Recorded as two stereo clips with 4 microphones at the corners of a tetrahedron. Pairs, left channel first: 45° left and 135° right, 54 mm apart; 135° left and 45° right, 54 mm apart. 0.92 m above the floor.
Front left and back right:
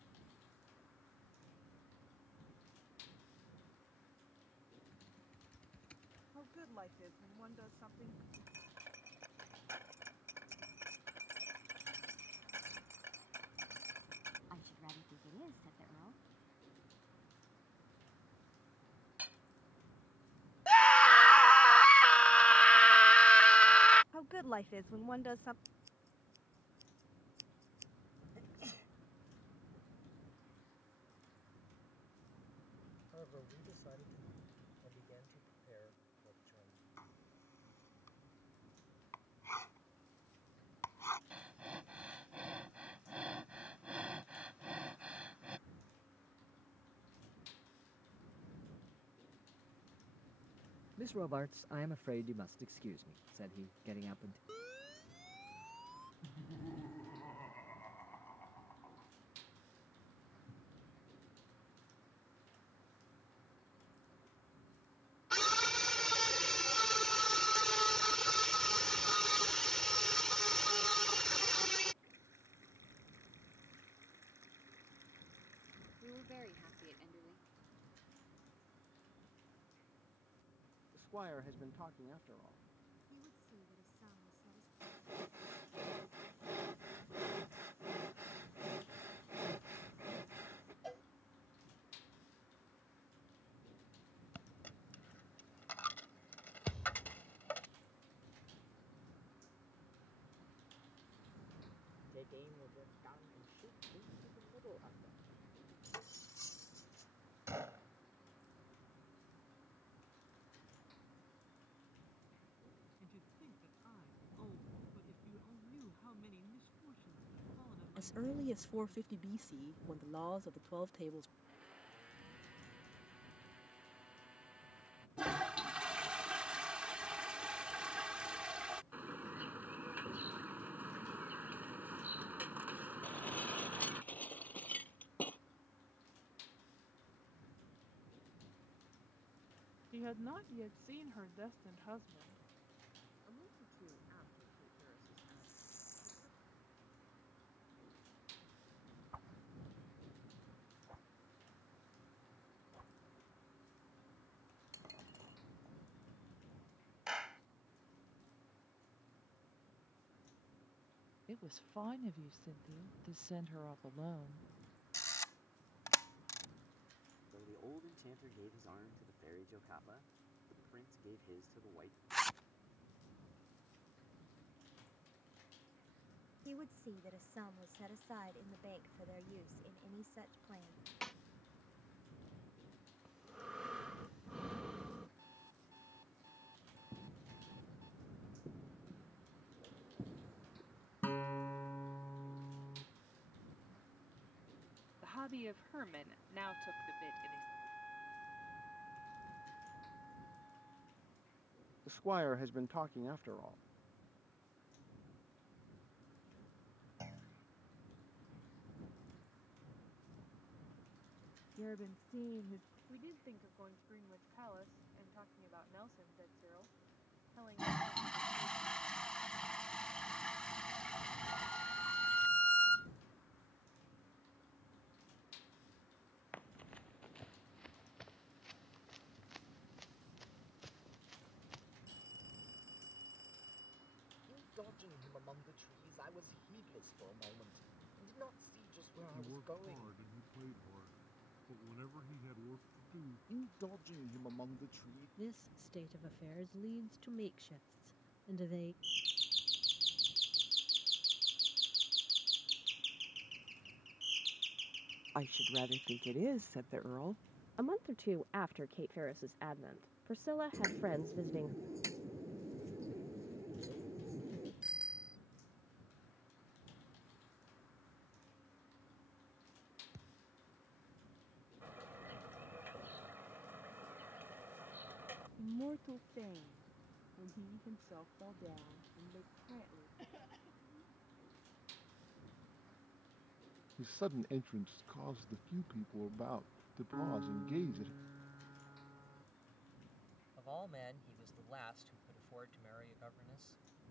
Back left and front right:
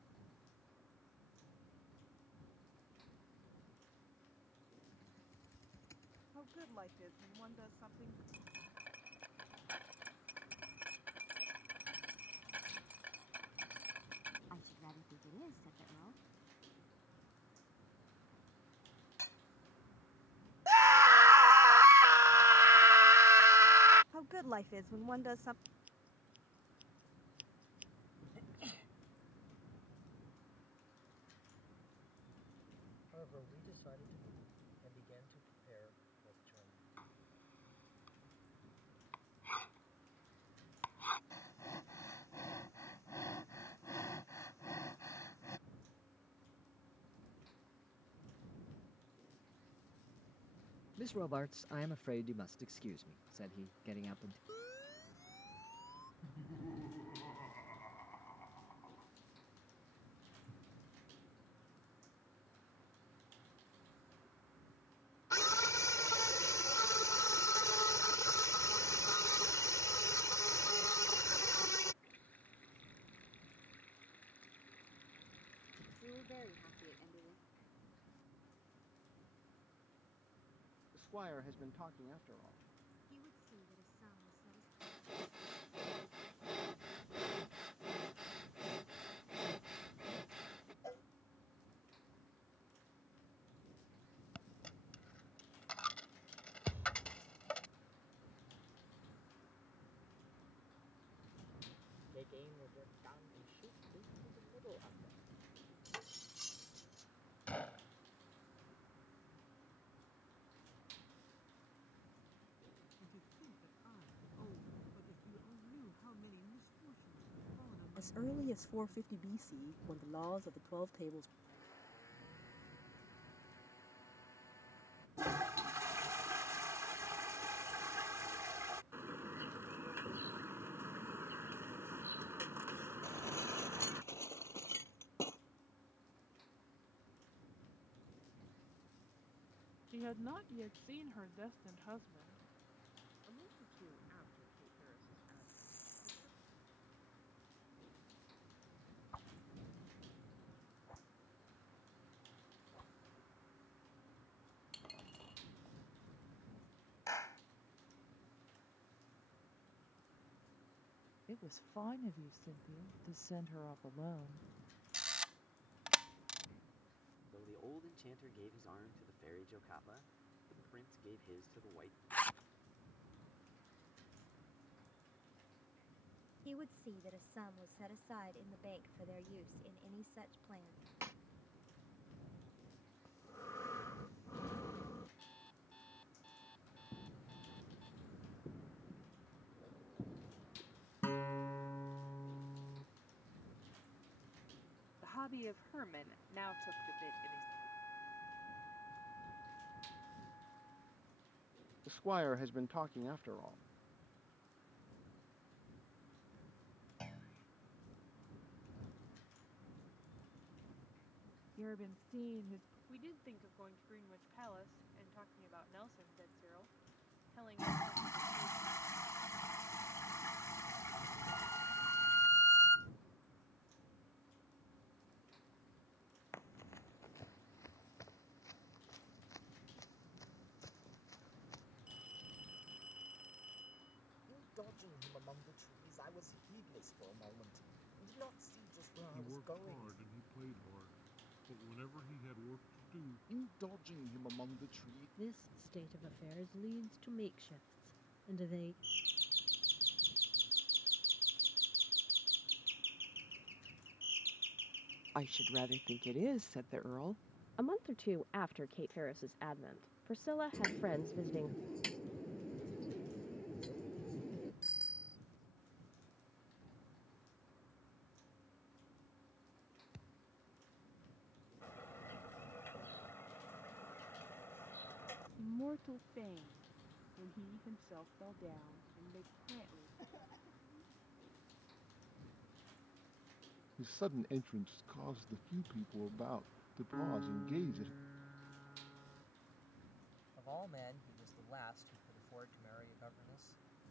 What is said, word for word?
How good life is when one does something I should rather think it is, said the Earl. How good life is when one does something. However, we decided to move and began to prepare for the journey. Miss Robarts, I am afraid you must excuse me, said he, getting up and... We were very happy it ended in... The squire has been talking after all. He would see that his son was satisfied. Take aim with your gun and shoot clean through the middle of them. And to think that I, oh, but if you all knew how many misfortunes have fallen on my... As early as four fifty B C, when the laws of the Twelve Tables... She had not yet seen her destined husband. A month or two after Kate Ferris's advent, It was fine of you, Cynthia, to send her off alone. Though the old enchanter gave his arm to the fairy Jocapa, the prince gave his to the white... He would see that a sum was set aside in the bank for their use in any such plan. The hobby of Herman now took the bit in his... The squire has been talking after all. Garabin seen his... We did think of going to Greenwich Palace and talking about Nelson, said Cyril, telling him... In dodging him among the trees, I was heedless for a moment, and did not see just where he I was going. He worked hard and he played hard, but whenever he had work to do... In dodging him among the trees... This state of affairs leads to makeshifts, and they... I should rather think it is, said the Earl. A month or two after Kate Ferris's advent, Priscilla had friends visiting... Immortal fame, when he himself fell down and lay quietly. His sudden entrance caused the few people about to pause and gaze at him. Of all men, he was the last who could afford to marry a governess.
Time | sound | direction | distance
4.9 | typing on a keyboard | 110° left | ?
6.3 | a woman speaking | 90° right | ?
8.3 | cutlery clinking | 100° right | ?
14.5 | a woman speaking | 175° left | ?
19.2 | hammering | 165° left | ?
20.7 | a scream | 25° right | ?
24.1 | a woman speaking | 15° right | ?
25.6 | scissors | 110° right | ?
28.4 | a sneeze | 105° right | ?
33.1 | a man speaking | 75° left | ?
37.0 | writing | 75° left | ?
41.3 | breathing | 155° left | ?
51.0 | a man speaking | 160° right | ?
54.5 | a siren | 140° left | ?
56.2 | laughter | 90° left | ?
60.4 | a whoosh | 165° right | ?
65.3 | a scream | 125° left | ?
72.0 | a running tap | 165° right | ?
76.0 | a woman speaking | 145° left | ?
80.9 | a man speaking | 100° right | ?
83.1 | a woman speaking | 125° right | ?
84.8 | breathing | 125° right | ?
90.8 | a cowbell | 135° left | ?
94.3 | a dropped coin | 75° left | ?
96.7 | a thud | 20° right | ?
102.1 | a man speaking | 100° right | ?
105.8 | cutlery clinking | 40° left | ?
107.5 | a gunshot | 160° right | ?
113.0 | a man speaking | 105° left | ?
118.0 | a woman speaking | 140° left | ?
121.4 | a blender | 155° left | ?
125.2 | a toilet flushing | 65° right | ?
128.9 | a bird | 85° right | ?
133.0 | dishes clattering | 100° left | ?
139.9 | a woman speaking | 100° right | ?
143.3 | a woman speaking | 110° right | ?
145.3 | a rattle | 85° left | ?
149.1 | a whoosh | 175° left | ?
154.7 | dishes clattering | 145° right | ?
157.1 | a clap | 145° left | ?
161.3 | a woman speaking | 155° left | ?
164.9 | a camera shutter | 25° left | ?
167.3 | a man speaking | 155° right | ?
172.1 | a zipper | 125° left | ?
176.4 | a woman speaking | 100° right | ?
181.0 | a snare drum | 35° right | ?
183.1 | breathing | 150° left | ?
185.2 | an alarm clock | 155° right | ?
186.9 | footsteps | 130° left | ?
191.0 | a guitar | 90° left | ?
195.0 | a woman speaking | 160° left | ?
196.4 | a trumpet | 150° left | ?
201.9 | a man speaking | 100° right | ?
207.0 | a clunk | 150° right | ?
211.6 | a woman speaking | 25° left | ?
212.9 | a woman speaking | 135° right | ?
217.6 | a toilet flushing | 115° left | ?
221.3 | a violin | 105° left | ?
226.3 | running footsteps | 105° left | ?
231.9 | a phone ringing | 120° right | ?
234.3 | a man speaking | 165° left | ?
239.1 | a man speaking | 145° right | ?
243.3 | a man speaking | 70° left | ?
245.2 | a woman speaking | 115° left | ?
248.8 | a doorbell | 50° right | ?
255.2 | a woman speaking | 110° right | ?
257.6 | a woman speaking | 170° right | ?
260.5 | a pop | 150° right | ?
264.6 | a bicycle bell | 150° left | ?
269.9 | a thud | 120° right | ?
271.6 | a bird | 175° left | ?
275.4 | a woman speaking | 110° right | ?
280.0 | a cough | 130° left | ?
283.8 | a man speaking | 95° right | ?
286.9 | a piano | 140° right | ?
290.4 | a man speaking | 120° left | ?